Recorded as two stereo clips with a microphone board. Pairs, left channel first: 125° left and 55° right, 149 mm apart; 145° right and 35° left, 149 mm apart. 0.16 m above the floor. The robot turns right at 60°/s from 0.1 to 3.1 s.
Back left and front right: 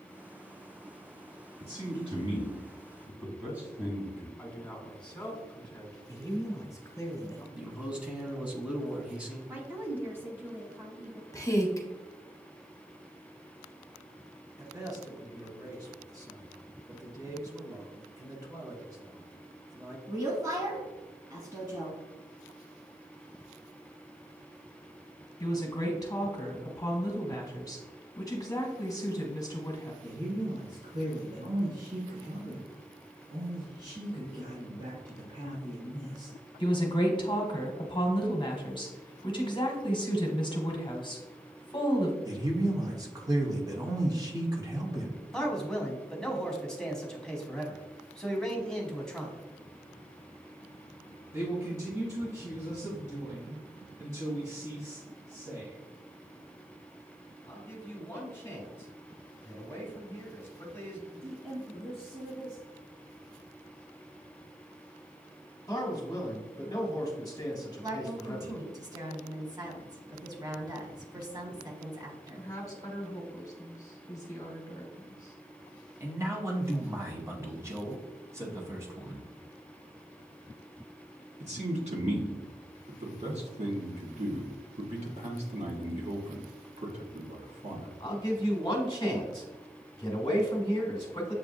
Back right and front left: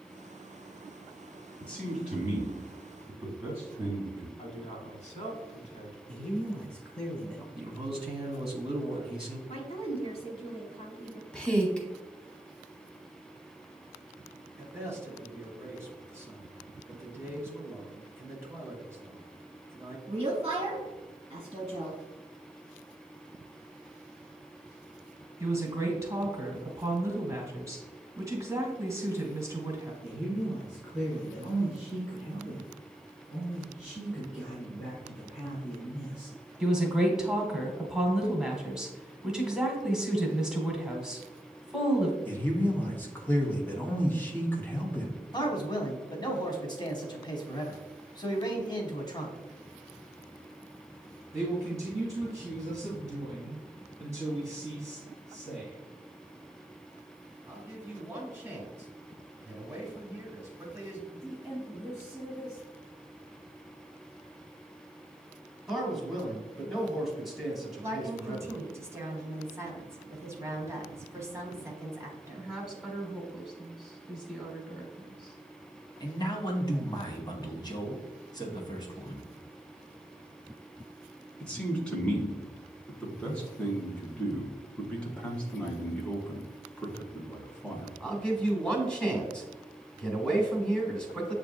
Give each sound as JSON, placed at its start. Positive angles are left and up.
{"t": 1.6, "sound": "a man speaking", "azimuth_deg": -95, "distance_m": 1.7}
{"t": 4.4, "sound": "a man speaking", "azimuth_deg": -155, "distance_m": 1.8}
{"t": 6.1, "sound": "a man speaking", "azimuth_deg": 140, "distance_m": 1.6}
{"t": 7.5, "sound": "a man speaking", "azimuth_deg": 20, "distance_m": 1.3}
{"t": 9.5, "sound": "a woman speaking", "azimuth_deg": -125, "distance_m": 1.4}
{"t": 11.3, "sound": "a woman speaking", "azimuth_deg": 140, "distance_m": 1.0}
{"t": 14.6, "sound": "a man speaking", "azimuth_deg": -20, "distance_m": 1.4}
{"t": 20.1, "sound": "a woman speaking", "azimuth_deg": -10, "distance_m": 1.8}
{"t": 25.4, "sound": "a woman speaking", "azimuth_deg": 85, "distance_m": 1.4}
{"t": 30.0, "sound": "a man speaking", "azimuth_deg": -45, "distance_m": 1.9}
{"t": 36.6, "sound": "a woman speaking", "azimuth_deg": 115, "distance_m": 1.2}
{"t": 42.2, "sound": "a man speaking", "azimuth_deg": -85, "distance_m": 1.1}
{"t": 45.3, "sound": "a man speaking", "azimuth_deg": -155, "distance_m": 1.1}
{"t": 51.3, "sound": "a man speaking", "azimuth_deg": -10, "distance_m": 1.5}
{"t": 57.4, "sound": "a man speaking", "azimuth_deg": 75, "distance_m": 1.7}
{"t": 61.1, "sound": "a woman speaking", "azimuth_deg": -85, "distance_m": 1.8}
{"t": 65.7, "sound": "a man speaking", "azimuth_deg": 120, "distance_m": 1.7}
{"t": 67.8, "sound": "a woman speaking", "azimuth_deg": -20, "distance_m": 1.2}
{"t": 72.4, "sound": "a woman speaking", "azimuth_deg": 110, "distance_m": 1.1}
{"t": 76.0, "sound": "a man speaking", "azimuth_deg": -110, "distance_m": 1.2}
{"t": 81.4, "sound": "a man speaking", "azimuth_deg": -65, "distance_m": 1.5}
{"t": 88.0, "sound": "a man speaking", "azimuth_deg": 135, "distance_m": 1.7}